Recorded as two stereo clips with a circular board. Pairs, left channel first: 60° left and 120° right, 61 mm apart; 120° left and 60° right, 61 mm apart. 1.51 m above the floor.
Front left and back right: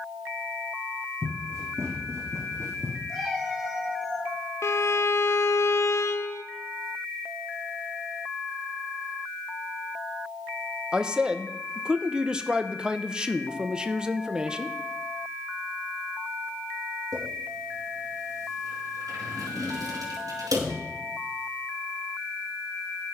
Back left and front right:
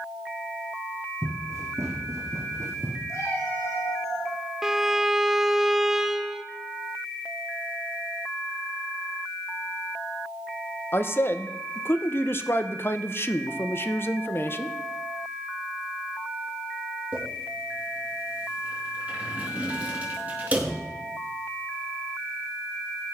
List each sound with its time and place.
1.2 s running footsteps: 85° right, 4 m; by 3.0 s 95° right, 2.5 m
3.1 s a cat meowing: 150° left, 3.5 m
4.6 s a violin: 25° left, 0.6 m
10.9 s a man speaking: 165° left, 0.8 m
17.1 s a drawer: 125° right, 4.5 m